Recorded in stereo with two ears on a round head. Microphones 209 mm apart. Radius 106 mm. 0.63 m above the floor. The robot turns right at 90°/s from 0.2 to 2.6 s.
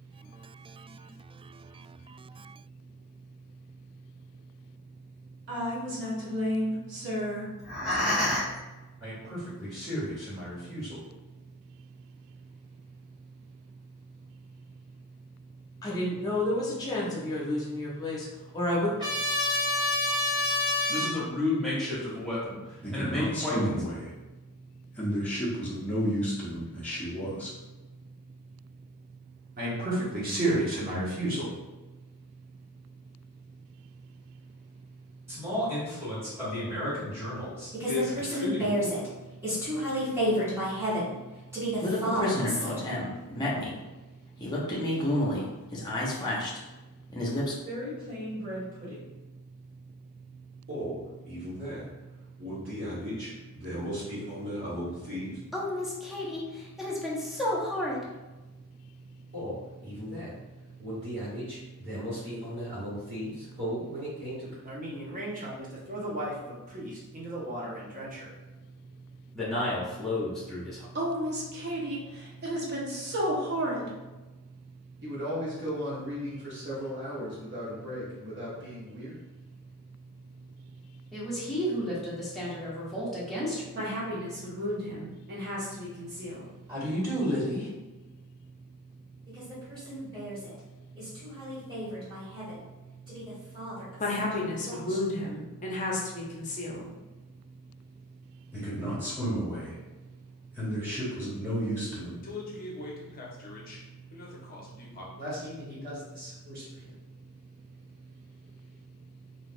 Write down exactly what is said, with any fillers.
I was not to blame, sir. I am perfectly serious in my refusal. I didn't know there was a chance of your losing your place, or I would. This is a rude makeshift of a weapon, they and it may swim away, and their ship was of no use to them as she was. I am perfectly serious in my refusal. Small influence of the American journals. Because the person who bears it is too highly favored by heaven to be the political prisoner Claude M. met me. He looked at me gloomily, his eyes flashed, and his lips. Very plain bread pudding. Or, even there, would the adage, there must be under of all thieves? Oh, Miss Katie, it has been so hard. Or, even there, would the adage, there must be under of all thieves, hold when it came to Armenian rain charm is to throw the wife of a priest into the water and drench her. The Nile flows through his heart. Oh, Miss Katie, it has been so hard. He would always go on reading for several hours without a break and without being weird. It was he who lifted the standard of revolt against her. My happiness would wound him and has to be concealed. How do you do, Lily? Because the person who bears it is too highly favored by heaven to be the father of. My happiness would wound him and has to be concealed. They could not swim away, and their ship was of no use to them. Tillage gave way to pasturage, another cause of new population. Last evening he does this. We're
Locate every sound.
5.5 s a woman speaking: 50° right (ahead or behind), 1.2 m
7.6 s breathing: 5° right (ahead or behind), 1.4 m
9.0 s a man speaking: 15° right (ahead or behind), 1.8 m
15.8 s a woman speaking: 15° left (ahead or behind), 0.7 m
19.0 s a trumpet: 20° right (ahead or behind), 1.5 m
20.9 s a man speaking: centre (ahead or behind), 1.0 m
22.8 s a man speaking: 5° left (ahead or behind), 1.0 m
29.6 s a man speaking: 40° right (ahead or behind), 1.1 m
35.3 s a man speaking: 10° right (ahead or behind), 2.0 m
37.7 s a woman speaking: 10° right (ahead or behind), 1.0 m
41.8 s a man speaking: 15° left (ahead or behind), 0.7 m
47.6 s a woman speaking: 35° right (ahead or behind), 1.9 m
50.7 s a man speaking: 50° right (ahead or behind), 1.8 m
55.5 s a woman speaking: centre (ahead or behind), 0.6 m
59.3 s a man speaking: 50° right (ahead or behind), 1.6 m
64.7 s a man speaking: 35° right (ahead or behind), 0.8 m
69.3 s a man speaking: centre (ahead or behind), 0.8 m
71.0 s a woman speaking: 45° right (ahead or behind), 0.8 m
75.0 s a man speaking: 50° right (ahead or behind), 1.3 m
81.1 s a woman speaking: centre (ahead or behind), 1.3 m
83.8 s a woman speaking: 45° right (ahead or behind), 0.8 m
86.7 s a woman speaking: 15° right (ahead or behind), 1.9 m
89.3 s a woman speaking: 20° right (ahead or behind), 1.6 m
94.0 s a woman speaking: 30° left (ahead or behind), 0.7 m
98.5 s a man speaking: 10° right (ahead or behind), 1.9 m
102.2 s a man speaking: 40° left (ahead or behind), 0.9 m
105.2 s a man speaking: 40° right (ahead or behind), 1.2 m